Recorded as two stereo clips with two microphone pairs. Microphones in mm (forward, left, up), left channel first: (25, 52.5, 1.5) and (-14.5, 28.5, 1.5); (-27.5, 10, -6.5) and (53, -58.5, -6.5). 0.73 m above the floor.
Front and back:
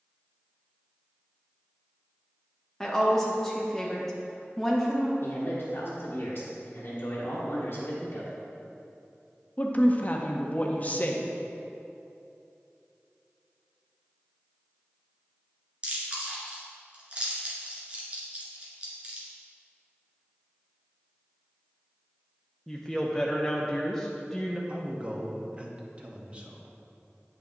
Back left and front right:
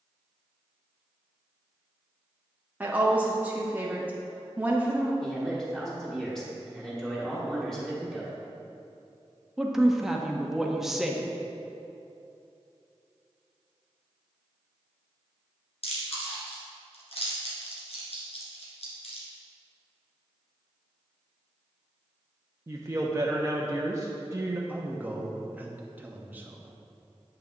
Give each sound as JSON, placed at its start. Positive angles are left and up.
{"t": 2.8, "sound": "a woman speaking", "azimuth_deg": -15, "distance_m": 0.8}
{"t": 5.2, "sound": "a man speaking", "azimuth_deg": 55, "distance_m": 1.9}
{"t": 9.6, "sound": "a woman speaking", "azimuth_deg": 40, "distance_m": 0.7}
{"t": 15.8, "sound": "chewing", "azimuth_deg": 145, "distance_m": 1.9}
{"t": 22.7, "sound": "a woman speaking", "azimuth_deg": -30, "distance_m": 0.6}
{"t": 24.7, "sound": "a man speaking", "azimuth_deg": -100, "distance_m": 0.8}